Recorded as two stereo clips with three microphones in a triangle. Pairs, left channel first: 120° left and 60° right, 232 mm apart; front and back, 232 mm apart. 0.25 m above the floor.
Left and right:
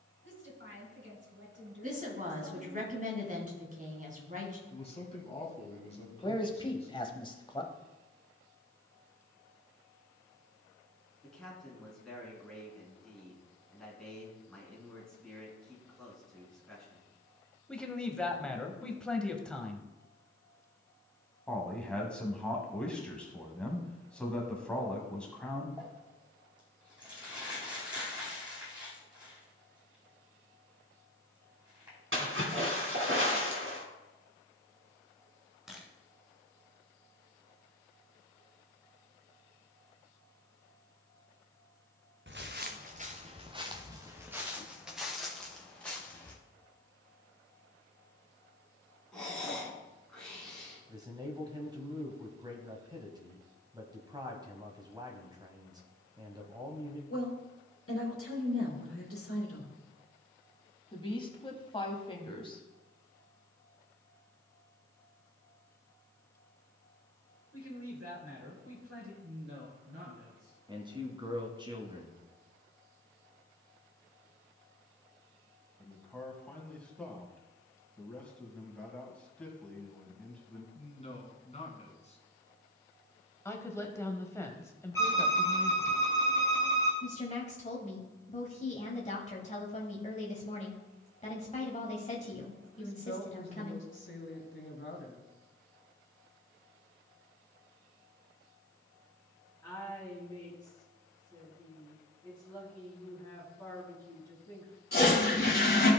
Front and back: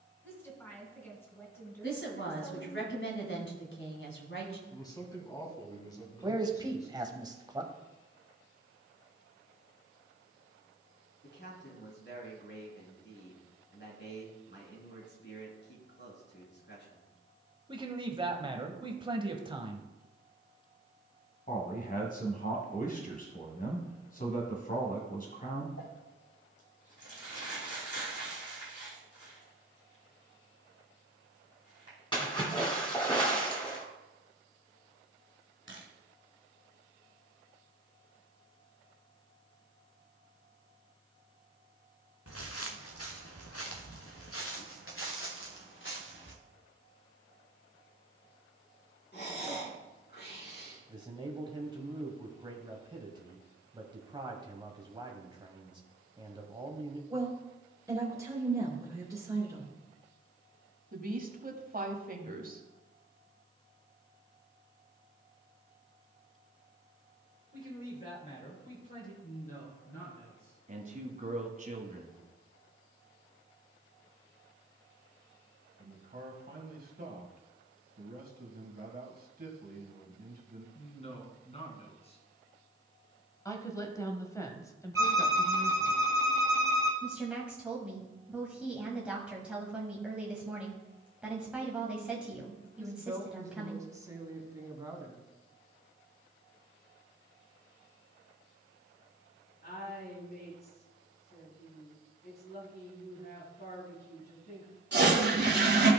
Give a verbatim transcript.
This it was which recommended them to the king as righteous. It was something awful because I Where is Pete? asked Mister Cluck. The captain was very grave indeed, and I bade my inward spirit keep close to discretion. We can leave that matter. We've plenty of time. Polly had some hot oysters for them, so that the frolic was crowned. This enabled him to move with great rapidity, but deprived him of his wagon trains, and of all muni- Well, and I will tell you now what I have decided on. The beast with five fingers. We can leave that matter. We've plenty- no, not notes. And two girl children. When the car finally stopped, the rest of them got out stiffly and went into the... No, not notes. I could let down the fence and put it up to the roof. Mister Max told me, both he and the doctor telephoned me early this morning, that in spite of all they said to you, you this insisted on coming. The most salient thing about it. Aye, mates, said he. It's lucky you have barbecue to think of.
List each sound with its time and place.
0.2 s a woman speaking: 80° right, 2.5 m
1.8 s a woman speaking: 10° right, 2.0 m
4.7 s a man speaking: 65° left, 2 m
6.2 s a man speaking: 140° left, 0.9 m
11.2 s a man speaking: 35° left, 3 m
17.7 s a man speaking: 160° right, 1.0 m
21.5 s a man speaking: 35° left, 1.5 m
25.8 s crumpling: 10° left, 4 m
32.1 s a splash: 70° right, 2.5 m
35.7 s a camera shutter: 30° left, 1.6 m
42.3 s footsteps: 20° right, 1.2 m; by 46.4 s 35° left, 2.5 m
49.1 s breathing: 35° left, 2.5 m
50.9 s a man speaking: 120° right, 1.2 m
57.1 s a woman speaking: 105° left, 3 m
60.9 s a woman speaking: 170° left, 1.2 m
67.5 s a man speaking: 55° right, 3.5 m
69.2 s a man speaking: 20° right, 3.5 m
70.7 s a man speaking: 125° right, 1.6 m
75.8 s a man speaking: 155° right, 2.0 m
80.8 s a man speaking: 60° left, 2 m
83.5 s a woman speaking: 55° left, 1.0 m
85.0 s a violin: 150° left, 1.6 m
87.0 s a woman speaking: 100° left, 1.3 m
92.8 s a woman speaking: 105° left, 1.5 m
99.6 s a woman speaking: 35° left, 3 m
104.9 s a toilet flushing: 155° left, 1.7 m